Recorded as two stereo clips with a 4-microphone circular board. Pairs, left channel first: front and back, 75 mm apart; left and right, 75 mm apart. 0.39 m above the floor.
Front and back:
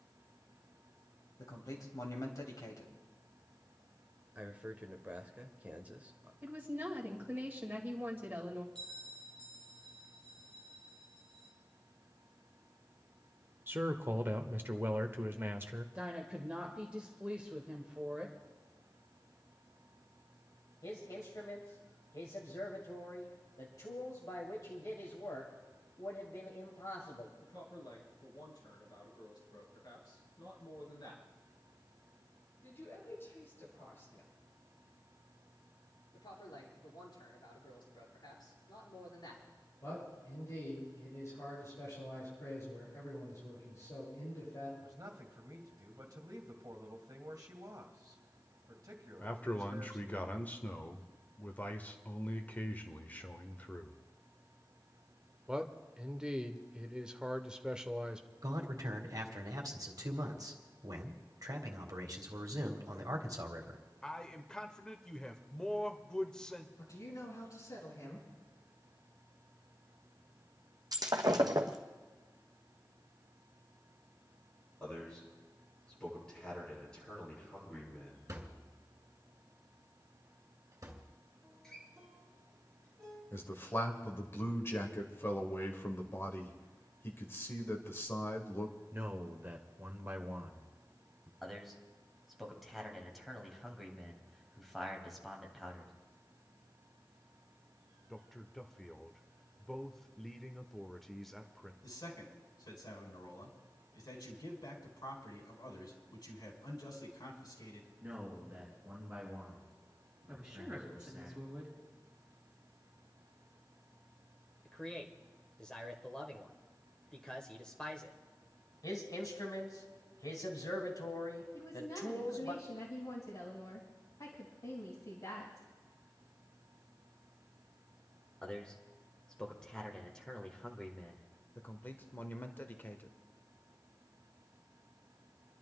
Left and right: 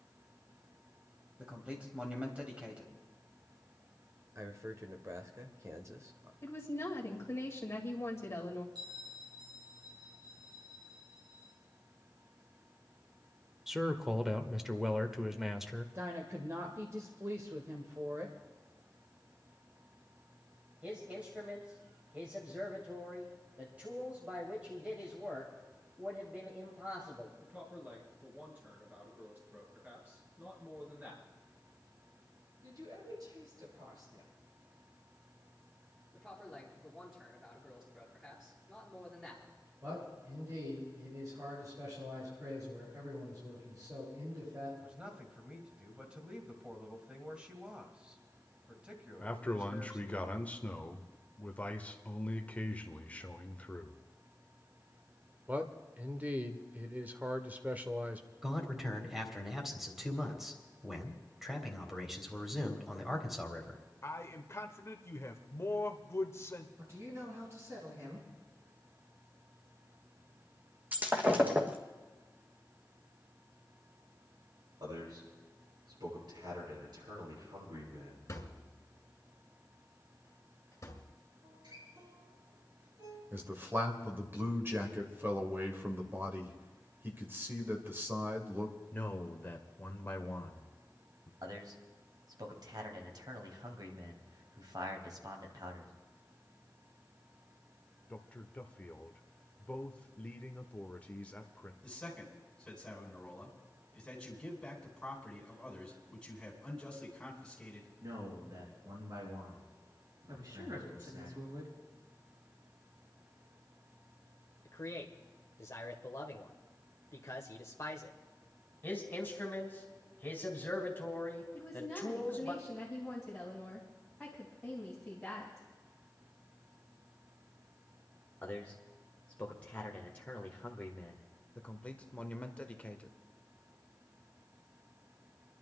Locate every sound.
1.4 s a man speaking: 20° right, 2.5 m
4.3 s a man speaking: 120° right, 1.1 m
6.4 s a woman speaking: 125° left, 1.9 m
8.8 s a bell: 80° right, 2.5 m
13.7 s a man speaking: 170° right, 1.0 m
15.9 s a woman speaking: 115° right, 1.1 m
20.8 s a man speaking: 25° right, 2 m
27.4 s a man speaking: 25° right, 4.5 m
32.6 s a woman speaking: 60° right, 6.5 m
36.1 s a man speaking: 5° right, 6 m
39.8 s a man speaking: 50° right, 7.5 m
44.8 s a man speaking: 165° right, 2.5 m
49.2 s a man speaking: 40° left, 1.0 m
55.5 s a man speaking: 120° right, 0.8 m
58.4 s a man speaking: 175° right, 2.0 m
64.0 s a man speaking: 75° left, 1.0 m
66.8 s a man speaking: 45° right, 4 m
70.9 s breaking glass: 155° right, 1.4 m
74.8 s a man speaking: 80° right, 8.5 m
78.3 s a thud: 135° left, 2 m
81.4 s a guitar: 85° right, 6 m
83.3 s a man speaking: 45° right, 1.6 m
88.9 s a man speaking: 140° left, 1.1 m
91.4 s a man speaking: 90° right, 2 m
98.1 s a man speaking: 80° left, 0.8 m
101.8 s a man speaking: 15° left, 3.5 m
108.0 s a man speaking: 110° right, 4 m
110.3 s a man speaking: 105° right, 4.5 m
114.7 s a man speaking: 75° left, 1.1 m
118.8 s a man speaking: 30° left, 2.5 m
121.5 s a woman speaking: 10° left, 2.5 m
128.4 s a man speaking: 60° left, 1.2 m
131.6 s a man speaking: 35° left, 1.0 m